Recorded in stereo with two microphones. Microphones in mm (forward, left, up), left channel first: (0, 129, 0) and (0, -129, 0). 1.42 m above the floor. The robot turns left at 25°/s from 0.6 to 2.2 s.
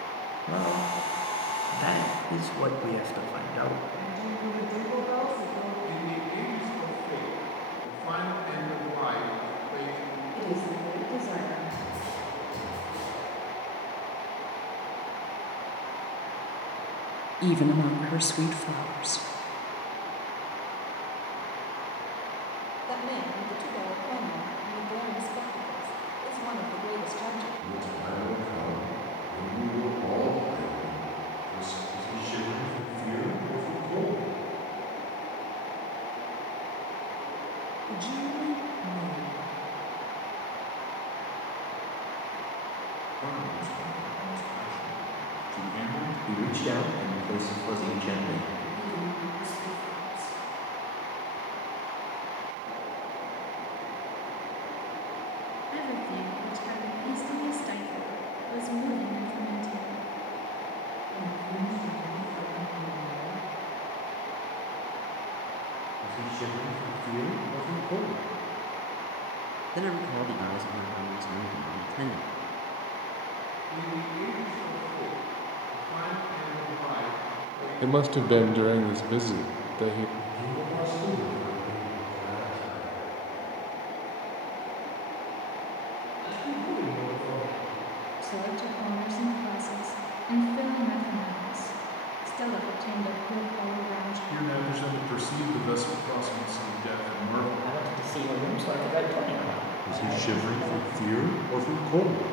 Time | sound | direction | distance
0.5 | a man speaking | 45° left (ahead or behind) | 0.8 m
4.0 | a woman speaking | 80° right | 1.0 m
5.8 | a man speaking | 65° left (ahead or behind) | 2 m
10.3 | a woman speaking | 25° left (ahead or behind) | 2.5 m
11.7 | a man speaking | 55° right (ahead or behind) | 4.5 m
17.4 | a woman speaking | 40° left (ahead or behind) | 0.6 m
22.9 | a woman speaking | 15° left (ahead or behind) | 1.3 m
27.6 | a man speaking | 75° right (ahead or behind) | 3.5 m
31.9 | a man speaking | 70° right (ahead or behind) | 3 m
37.9 | a woman speaking | 15° right (ahead or behind) | 1.3 m
43.2 | a man speaking | 30° left (ahead or behind) | 1.8 m
46.3 | a man speaking | 10° left (ahead or behind) | 1.9 m
48.8 | a woman speaking | 10° left (ahead or behind) | 2.5 m
55.7 | a woman speaking | 50° left (ahead or behind) | 1.3 m
61.1 | a woman speaking | 50° left (ahead or behind) | 4 m
66.0 | a man speaking | 10° left (ahead or behind) | 1.1 m
69.8 | a man speaking | 55° right (ahead or behind) | 0.6 m
73.7 | a man speaking | 75° right (ahead or behind) | 1.3 m
77.8 | a man speaking | 20° right (ahead or behind) | 0.5 m
80.2 | a man speaking | 45° right (ahead or behind) | 3 m
86.2 | a man speaking | 25° left (ahead or behind) | 4 m
88.2 | a woman speaking | 35° left (ahead or behind) | 1.2 m
94.3 | a man speaking | 65° left (ahead or behind) | 1.5 m
97.7 | a man speaking | 25° right (ahead or behind) | 1.6 m
99.8 | a man speaking | 15° left (ahead or behind) | 1.0 m